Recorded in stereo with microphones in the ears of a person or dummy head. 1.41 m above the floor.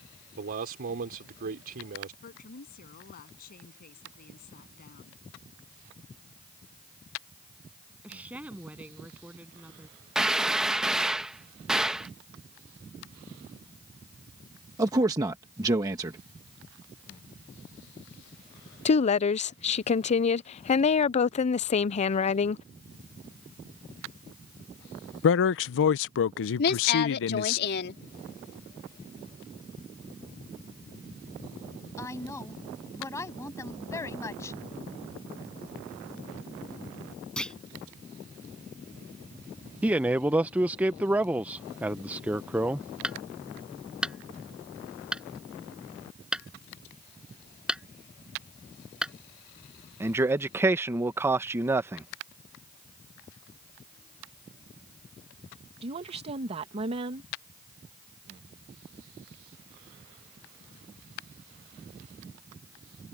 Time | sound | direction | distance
0.4 | a man speaking | 50° right (ahead or behind) | ?
2.2 | a woman speaking | 45° left (ahead or behind) | ?
8.0 | a woman speaking | 5° right (ahead or behind) | ?
10.2 | a gunshot | 5° right (ahead or behind) | ?
14.8 | a man speaking | 20° right (ahead or behind) | ?
18.9 | a woman speaking | 35° left (ahead or behind) | ?
25.2 | a man speaking | 60° left (ahead or behind) | ?
26.6 | a woman speaking | 65° left (ahead or behind) | ?
32.0 | a woman speaking | 20° left (ahead or behind) | ?
37.4 | a clunk | 5° left (ahead or behind) | ?
39.8 | a man speaking | 5° right (ahead or behind) | ?
43.0 | a clunk | 10° right (ahead or behind) | ?
50.0 | a man speaking | 20° right (ahead or behind) | ?
55.8 | a woman speaking | 40° right (ahead or behind) | ?